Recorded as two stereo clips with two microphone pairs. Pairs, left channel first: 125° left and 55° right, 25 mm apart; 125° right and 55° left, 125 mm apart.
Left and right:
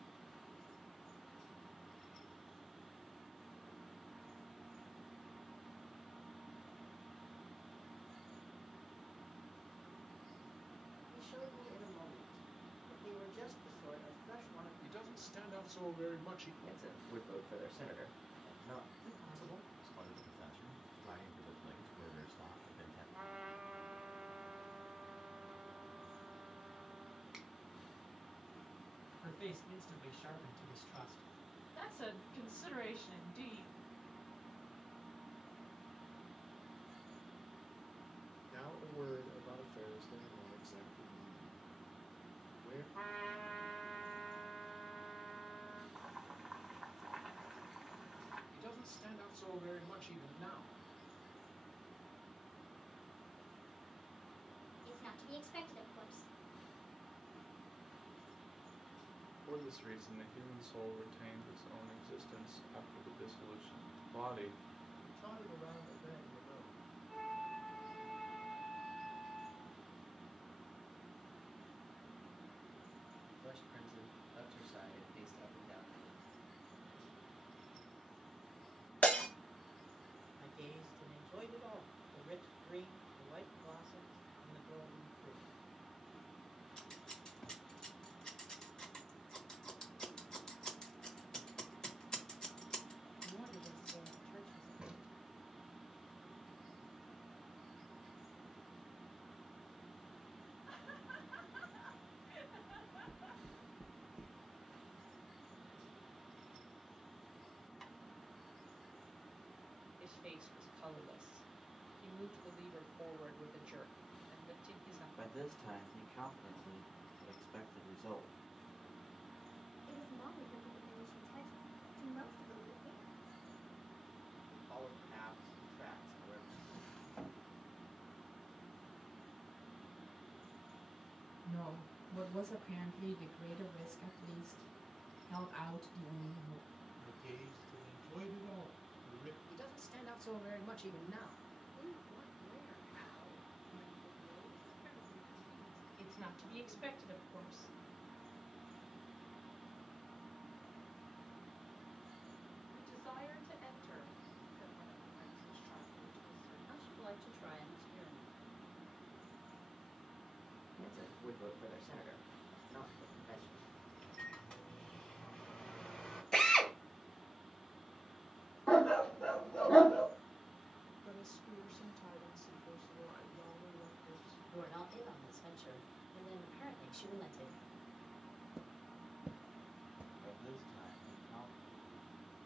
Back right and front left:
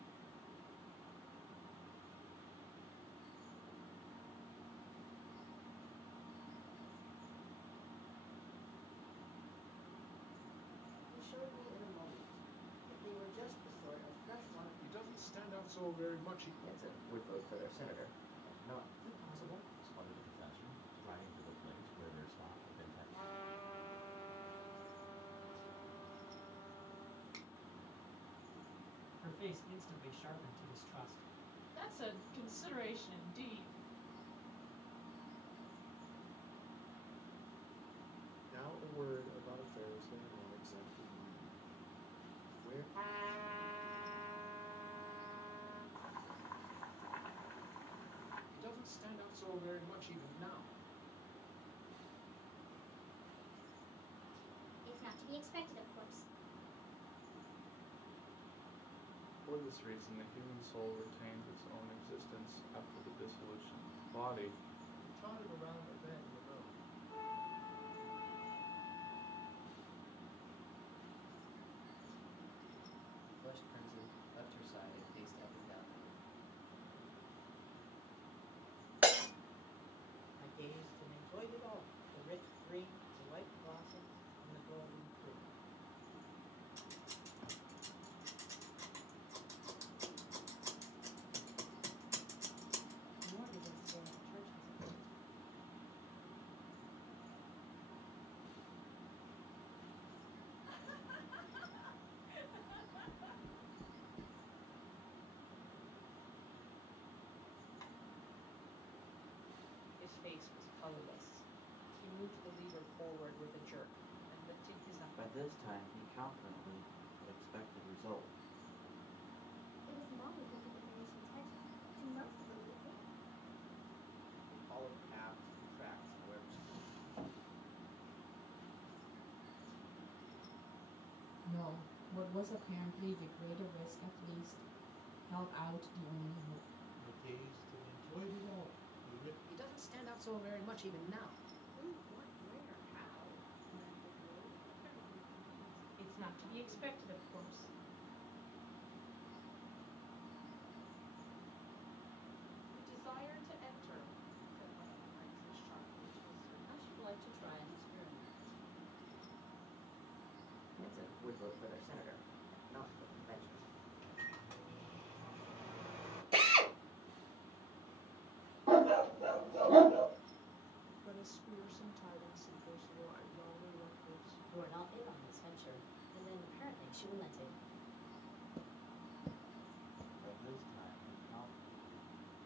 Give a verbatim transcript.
Showed me in a moment that they were just the sort of freshwater. He doesn't stand out so very much. Hanson would vote for their senator. Not is it possible, despite the profession, fighting for the place where their stock had been kept? Her face instantly sharpened to distrust. That's a consideration indeed. Now a word about affairs that are not exactly union. Where... He doesn't stand out so very much even now. It's not to be expected, of course. For this reason, the human soul retains its own existence after the dissolution of the body. He trotted around a bend in the road. He flushed crimson, left her side, and paced up and down the room. I gazed and enjoyed it all. The rich green, the white blossoms, and the golden fruit. I wondered yesterday if church was a fake. His face was colorless. He moved the lever forward with a jerk, and lifting his arm. By this time, he confidently had expected result. It was Mommy who put the finishing touches to most of the little hair. It followed paths and tracks, however. No, what was apparently the greater risk at least held out the only hope. I gazed and enjoyed it all. The rich... He doesn't stand out so very much even now. Who, what, where, how? demanded Will, apparently confused. It's not to be expected, of course. We desire to enter, said one of the princes sharply to a servant. I should like to try an experiment. Hanson would vote for their senator, not for the convention. Let us spear some tidings, said Percival, at yonder recluse. You are not in on this venture. And then apparently she relented. By this time he confidently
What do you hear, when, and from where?
11.1 s a man speaking: 50° left, 1.4 m
14.8 s a man speaking: 165° right, 0.8 m
16.6 s a man speaking: 95° right, 1.2 m
19.0 s a man speaking: 30° left, 1.7 m
23.1 s a trumpet: 95° right, 0.6 m
27.3 s a finger snap: 10° left, 1.5 m
29.2 s a man speaking: 135° left, 2.5 m
31.8 s a woman speaking: 150° left, 2 m
38.5 s a man speaking: 40° left, 1.0 m
42.9 s a trumpet: 115° left, 1.8 m
46.0 s boiling: 115° right, 0.9 m
48.5 s a man speaking: 105° left, 1.6 m
54.9 s a woman speaking: 120° left, 1.5 m
59.5 s a man speaking: 75° right, 0.9 m
65.0 s a man speaking: 145° left, 1.5 m
67.1 s a flute: 175° right, 1.9 m
73.3 s a man speaking: 110° right, 1.3 m
79.0 s breaking glass: 130° left, 1.2 m
80.4 s a man speaking: 75° right, 1.2 m
86.8 s scissors: 95° left, 1.1 m
93.2 s a woman speaking: 170° left, 2 m
94.8 s a crack: 5° right, 0.9 m
100.7 s laughter: 175° left, 2 m
102.7 s knocking: 90° left, 0.5 m
107.8 s tapping: 165° right, 1.0 m
110.0 s a woman speaking: 65° right, 1.1 m
115.2 s a man speaking: 100° left, 1.3 m
119.9 s a woman speaking: 175° left, 1.4 m
124.5 s a man speaking: 30° left, 1.2 m
126.5 s a drawer: 70° left, 1.2 m
131.4 s a woman speaking: 170° right, 2 m
137.0 s a man speaking: 150° right, 1.6 m
139.5 s a man speaking: 130° left, 0.9 m
141.8 s a woman speaking: 100° left, 0.8 m
146.0 s a woman speaking: 15° left, 1.2 m
152.7 s a woman speaking: 135° left, 1.9 m
156.7 s a woman speaking: 30° left, 1.3 m
160.8 s a man speaking: 85° left, 1.0 m
162.7 s a microwave: 110° left, 1.5 m
166.3 s a drill: 65° left, 1.1 m
168.7 s a dog barking: 70° left, 0.9 m
171.1 s a woman speaking: 135° left, 1.0 m
174.5 s a woman speaking: 175° left, 1.7 m
178.6 s footsteps: 15° left, 0.5 m; by 180.1 s 55° right, 1.0 m
180.2 s a man speaking: 175° left, 1.8 m